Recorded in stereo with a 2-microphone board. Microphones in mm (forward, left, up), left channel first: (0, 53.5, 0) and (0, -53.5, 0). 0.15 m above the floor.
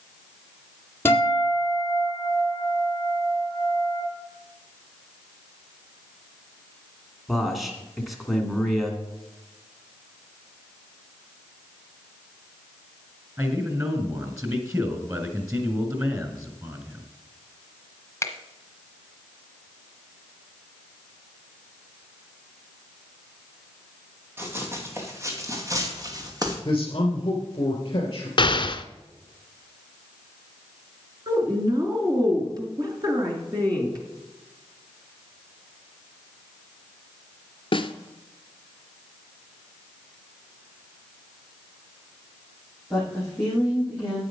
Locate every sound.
1.1 s a guitar: 20° left (ahead or behind), 5 m
7.3 s a man speaking: centre (ahead or behind), 1.9 m
13.4 s a man speaking: 30° right (ahead or behind), 1.7 m
18.2 s a finger snap: 25° left (ahead or behind), 1.2 m
24.4 s running footsteps: 20° right (ahead or behind), 3 m; by 26.6 s 40° right (ahead or behind), 2.5 m
26.6 s a man speaking: 40° left (ahead or behind), 2.5 m
28.4 s an explosion: 50° left (ahead or behind), 0.6 m
31.3 s a woman speaking: 40° right (ahead or behind), 2.5 m
37.7 s a snare drum: 55° left (ahead or behind), 0.7 m
42.9 s a woman speaking: 5° right (ahead or behind), 6 m